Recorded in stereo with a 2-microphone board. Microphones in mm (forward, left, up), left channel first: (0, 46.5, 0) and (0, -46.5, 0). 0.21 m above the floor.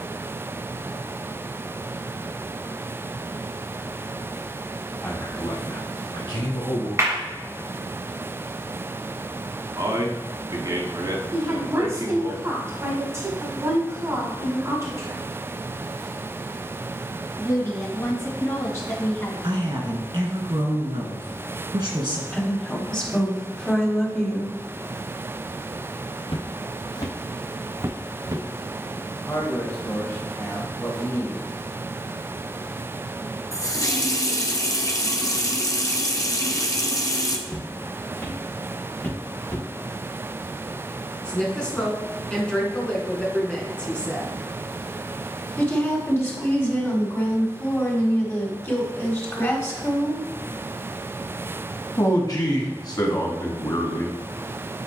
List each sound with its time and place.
5.0 s a man speaking: 20° left (ahead or behind), 1.1 m; by 6.9 s 55° left (ahead or behind), 2.5 m
7.0 s a clap: 30° right (ahead or behind), 1.4 m
9.8 s a man speaking: 45° right (ahead or behind), 1.5 m
11.3 s a woman speaking: 35° right (ahead or behind), 1.1 m
17.4 s a woman speaking: 30° left (ahead or behind), 1.8 m
19.4 s a woman speaking: 60° right (ahead or behind), 2.5 m
22.3 s a woman speaking: 15° left (ahead or behind), 1.2 m
26.3 s footsteps: 80° left, 1.2 m; by 28.5 s 50° right (ahead or behind), 1.4 m
29.3 s a man speaking: 30° left (ahead or behind), 1.5 m
33.5 s a running tap: 40° left (ahead or behind), 0.8 m
37.5 s footsteps: 30° left (ahead or behind), 1.4 m
41.2 s a woman speaking: 10° left (ahead or behind), 1.8 m
45.6 s a woman speaking: 25° left (ahead or behind), 1.6 m
52.0 s a man speaking: 45° left (ahead or behind), 1.8 m